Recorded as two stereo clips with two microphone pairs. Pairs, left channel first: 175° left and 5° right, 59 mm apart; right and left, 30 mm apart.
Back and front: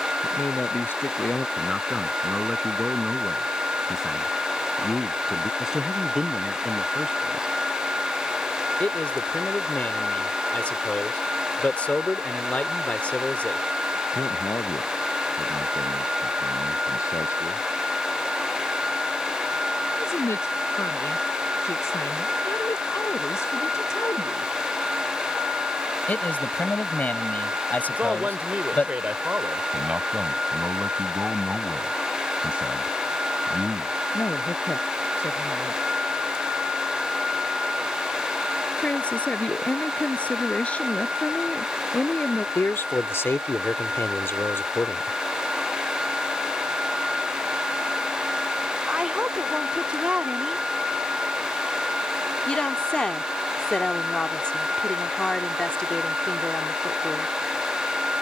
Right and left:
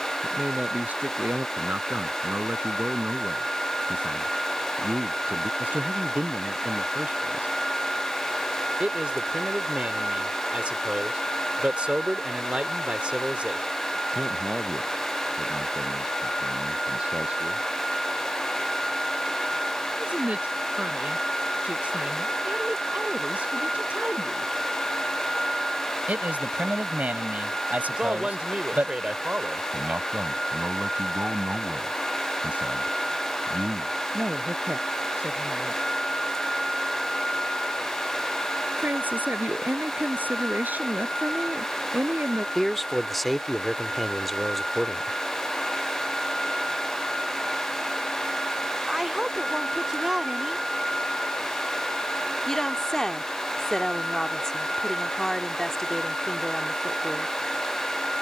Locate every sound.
0.2 s a man speaking: 125° left; by 1.5 s 115° left
1.6 s a man speaking: 80° left
5.6 s a man speaking: 70° left
8.8 s a man speaking: 115° left
14.1 s a man speaking: 145° left
20.0 s a woman speaking: 135° left
26.1 s a man speaking: 115° left
27.9 s a man speaking: 50° left
29.7 s a man speaking: 60° left
34.1 s a woman speaking: 120° left
38.8 s a woman speaking: 105° left
42.5 s a man speaking: 175° right
48.9 s a woman speaking: 40° left
52.5 s a woman speaking: 140° right